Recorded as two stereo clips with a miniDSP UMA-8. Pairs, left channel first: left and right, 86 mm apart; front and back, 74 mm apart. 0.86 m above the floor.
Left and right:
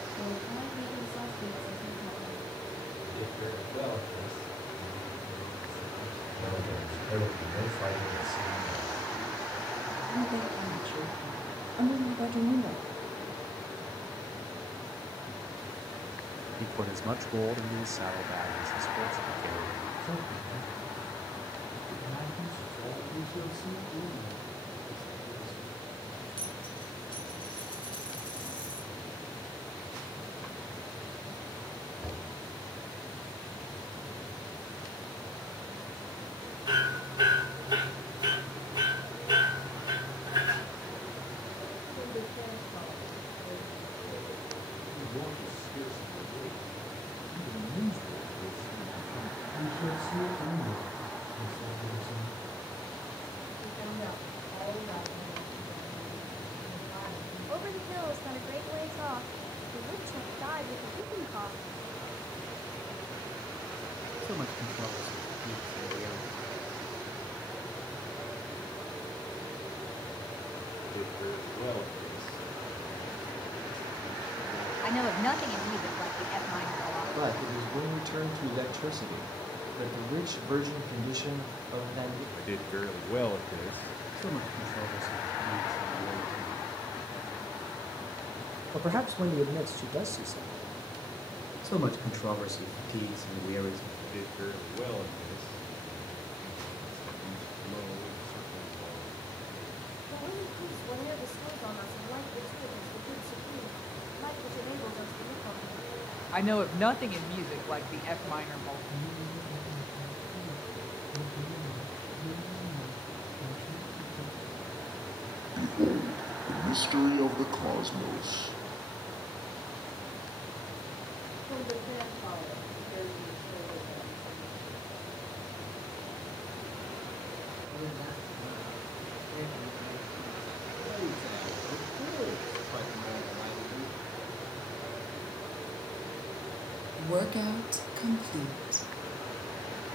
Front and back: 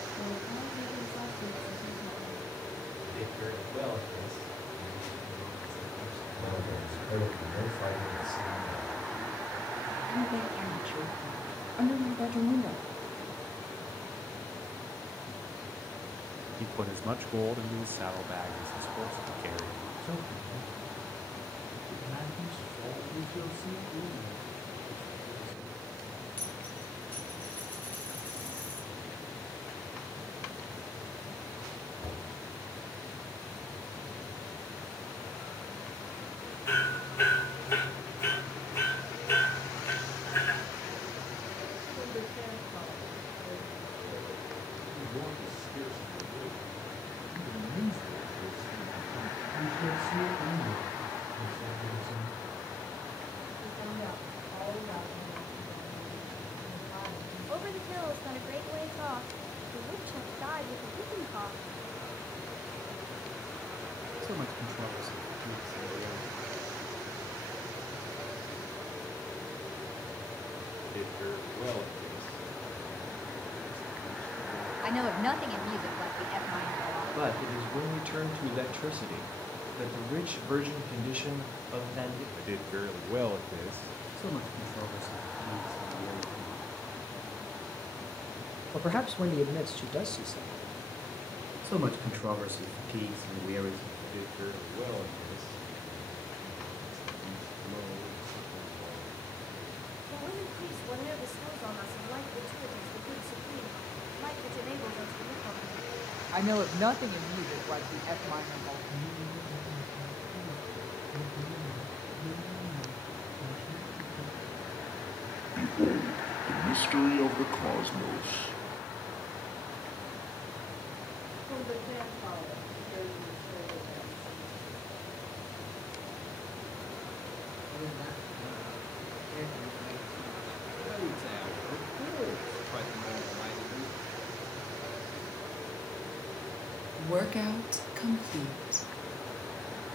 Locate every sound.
0.2 s a woman speaking: 20° left, 2 m
3.0 s a man speaking: 85° left, 5.5 m
6.3 s a man speaking: 5° right, 4 m
10.1 s a woman speaking: 105° right, 1.4 m
16.6 s a man speaking: 130° right, 0.5 m
20.0 s a man speaking: 90° left, 1.1 m
23.1 s a man speaking: 60° left, 1.4 m
26.4 s a dropped coin: 70° left, 2 m
32.0 s knocking: 15° left, 4 m
36.7 s hammering: 55° right, 1.4 m
41.9 s a woman speaking: 80° left, 1.3 m
44.9 s a man speaking: 105° left, 1.1 m
49.5 s a man speaking: 60° left, 4.5 m
53.6 s a woman speaking: 30° left, 5 m
57.5 s a woman speaking: 130° right, 0.7 m
64.2 s a man speaking: 160° right, 0.7 m
70.8 s a man speaking: 65° left, 2.0 m
74.8 s a woman speaking: 130° left, 0.6 m
77.2 s a man speaking: 110° right, 1.2 m
82.3 s a man speaking: 145° left, 0.6 m
84.2 s a man speaking: 45° left, 1.0 m
88.7 s a man speaking: 70° right, 0.9 m
91.6 s a man speaking: 125° left, 1.3 m
94.0 s a man speaking: 165° left, 1.6 m
100.1 s a woman speaking: 90° left, 1.1 m
106.3 s a woman speaking: 165° left, 0.5 m
108.9 s a woman speaking: 105° left, 5 m
115.6 s a man speaking: 65° right, 0.9 m
121.5 s a woman speaking: 55° left, 6 m
127.7 s a man speaking: 90° right, 1.8 m
130.8 s a man speaking: 95° right, 1.2 m
137.0 s a woman speaking: 105° right, 1.2 m